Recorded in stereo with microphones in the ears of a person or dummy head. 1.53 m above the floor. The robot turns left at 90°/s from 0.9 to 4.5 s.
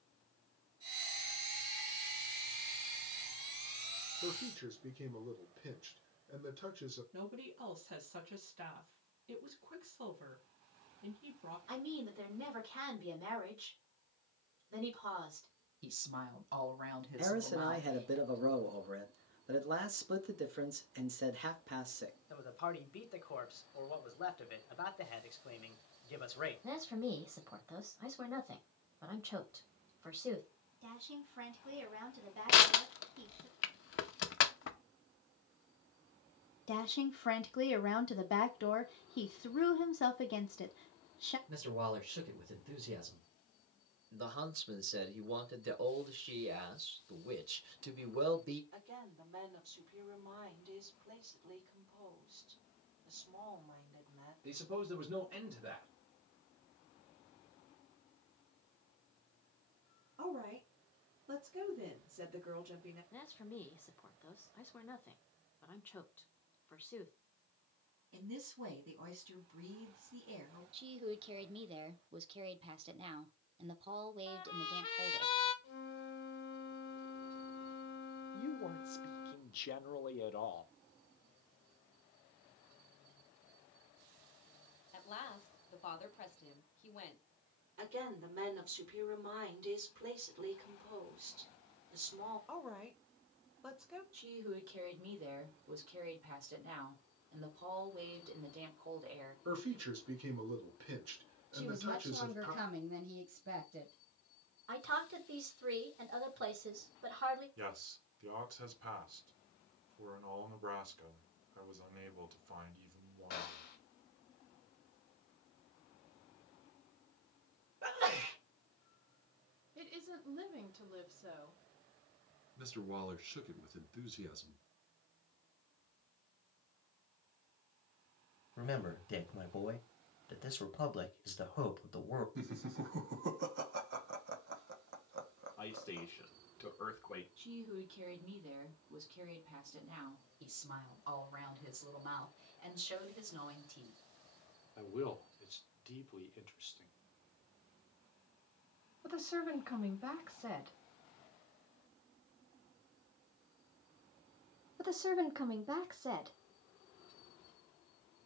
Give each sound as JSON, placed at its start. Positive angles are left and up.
{"t": 4.2, "sound": "a man speaking", "side_deg": -65, "distance_m": 2.0}
{"t": 7.1, "sound": "a woman speaking", "side_deg": -50, "distance_m": 2.5}
{"t": 11.7, "sound": "a woman speaking", "side_deg": -70, "distance_m": 2.5}
{"t": 15.8, "sound": "a woman speaking", "side_deg": -70, "distance_m": 1.2}
{"t": 17.2, "sound": "a man speaking", "side_deg": -55, "distance_m": 1.0}
{"t": 22.3, "sound": "a man speaking", "side_deg": 65, "distance_m": 1.1}
{"t": 26.6, "sound": "a woman speaking", "side_deg": -10, "distance_m": 1.1}
{"t": 30.8, "sound": "a woman speaking", "side_deg": -70, "distance_m": 1.4}
{"t": 32.5, "sound": "crushing", "side_deg": 70, "distance_m": 0.6}
{"t": 36.7, "sound": "a woman speaking", "side_deg": 80, "distance_m": 0.6}
{"t": 41.5, "sound": "a man speaking", "side_deg": -90, "distance_m": 1.4}
{"t": 44.1, "sound": "a man speaking", "side_deg": -80, "distance_m": 1.1}
{"t": 48.7, "sound": "a woman speaking", "side_deg": -65, "distance_m": 2.5}
{"t": 54.4, "sound": "a man speaking", "side_deg": -40, "distance_m": 1.2}
{"t": 60.2, "sound": "a woman speaking", "side_deg": -55, "distance_m": 1.5}
{"t": 63.1, "sound": "a woman speaking", "side_deg": 15, "distance_m": 0.8}
{"t": 68.1, "sound": "a woman speaking", "side_deg": -50, "distance_m": 2.5}
{"t": 70.7, "sound": "a woman speaking", "side_deg": -35, "distance_m": 0.6}
{"t": 74.3, "sound": "a trumpet", "side_deg": 35, "distance_m": 1.0}
{"t": 75.6, "sound": "a flute", "side_deg": 85, "distance_m": 0.8}
{"t": 78.3, "sound": "a man speaking", "side_deg": 60, "distance_m": 0.6}
{"t": 84.9, "sound": "a woman speaking", "side_deg": 50, "distance_m": 0.9}
{"t": 87.8, "sound": "a woman speaking", "side_deg": -65, "distance_m": 2.5}
{"t": 92.5, "sound": "a woman speaking", "side_deg": -5, "distance_m": 0.7}
{"t": 94.1, "sound": "a woman speaking", "side_deg": -65, "distance_m": 2.0}
{"t": 99.5, "sound": "a man speaking", "side_deg": -75, "distance_m": 1.7}
{"t": 101.5, "sound": "a woman speaking", "side_deg": -70, "distance_m": 1.1}
{"t": 104.7, "sound": "a woman speaking", "side_deg": -80, "distance_m": 1.5}
{"t": 107.6, "sound": "a man speaking", "side_deg": -75, "distance_m": 1.4}
{"t": 113.3, "sound": "a gunshot", "side_deg": 65, "distance_m": 0.8}
{"t": 117.8, "sound": "a sneeze", "side_deg": -80, "distance_m": 1.6}
{"t": 119.8, "sound": "a woman speaking", "side_deg": -60, "distance_m": 1.6}
{"t": 122.6, "sound": "a man speaking", "side_deg": -80, "distance_m": 1.5}
{"t": 128.6, "sound": "a man speaking", "side_deg": 55, "distance_m": 1.2}
{"t": 132.3, "sound": "laughter", "side_deg": -65, "distance_m": 0.8}
{"t": 135.6, "sound": "a man speaking", "side_deg": 15, "distance_m": 0.9}
{"t": 137.4, "sound": "a woman speaking", "side_deg": -50, "distance_m": 1.2}
{"t": 140.4, "sound": "a woman speaking", "side_deg": -60, "distance_m": 2.5}
{"t": 144.8, "sound": "a man speaking", "side_deg": 45, "distance_m": 0.9}
{"t": 149.0, "sound": "a woman speaking", "side_deg": -15, "distance_m": 1.2}
{"t": 154.8, "sound": "a woman speaking", "side_deg": -20, "distance_m": 0.8}